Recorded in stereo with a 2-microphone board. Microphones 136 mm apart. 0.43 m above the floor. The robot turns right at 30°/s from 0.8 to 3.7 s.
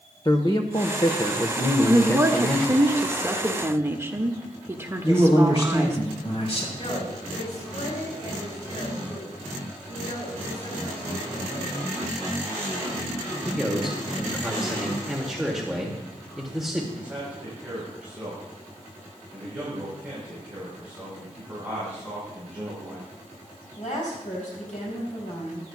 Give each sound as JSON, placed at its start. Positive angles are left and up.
{"t": 0.2, "sound": "a man speaking", "azimuth_deg": 120, "distance_m": 0.9}
{"t": 1.8, "sound": "a woman speaking", "side_deg": -15, "distance_m": 1.1}
{"t": 5.0, "sound": "a man speaking", "side_deg": 50, "distance_m": 2.0}
{"t": 6.8, "sound": "a woman speaking", "side_deg": 60, "distance_m": 6.0}
{"t": 13.4, "sound": "a man speaking", "side_deg": -5, "distance_m": 1.4}
{"t": 16.9, "sound": "a man speaking", "side_deg": -10, "distance_m": 5.5}
{"t": 23.8, "sound": "a woman speaking", "side_deg": 70, "distance_m": 4.0}